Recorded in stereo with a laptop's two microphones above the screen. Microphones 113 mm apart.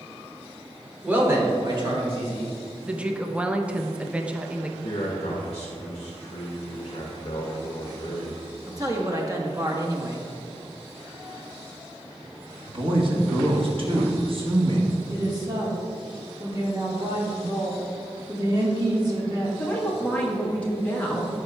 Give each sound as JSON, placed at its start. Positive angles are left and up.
{"t": 1.0, "sound": "a man speaking", "side_deg": -10, "distance_m": 1.1}
{"t": 2.8, "sound": "a woman speaking", "side_deg": -10, "distance_m": 0.6}
{"t": 4.8, "sound": "a man speaking", "side_deg": 50, "distance_m": 0.9}
{"t": 8.7, "sound": "a man speaking", "side_deg": -30, "distance_m": 1.1}
{"t": 12.7, "sound": "a man speaking", "side_deg": -50, "distance_m": 1.5}
{"t": 15.1, "sound": "a woman speaking", "side_deg": -35, "distance_m": 1.4}
{"t": 19.6, "sound": "a woman speaking", "side_deg": 15, "distance_m": 1.1}